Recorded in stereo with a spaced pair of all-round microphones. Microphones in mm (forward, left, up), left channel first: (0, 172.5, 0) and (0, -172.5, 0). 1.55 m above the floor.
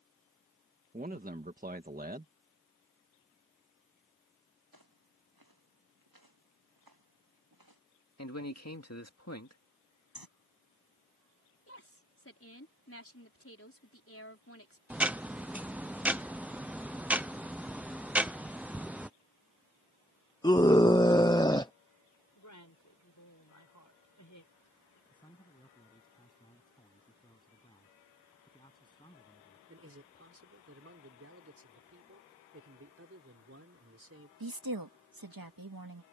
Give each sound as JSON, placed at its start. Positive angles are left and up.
{"t": 0.9, "sound": "a man speaking", "side_deg": -25}
{"t": 4.7, "sound": "footsteps", "side_deg": -85}
{"t": 8.2, "sound": "a man speaking", "side_deg": 45}
{"t": 10.2, "sound": "a bird", "side_deg": 90}
{"t": 11.7, "sound": "a woman speaking", "side_deg": 40}
{"t": 14.9, "sound": "ticking", "side_deg": -5}
{"t": 20.4, "sound": "a scream", "side_deg": 10}
{"t": 22.4, "sound": "a woman speaking", "side_deg": 60}
{"t": 25.1, "sound": "a man speaking", "side_deg": 15}
{"t": 29.7, "sound": "a man speaking", "side_deg": -45}
{"t": 34.4, "sound": "a woman speaking", "side_deg": -80}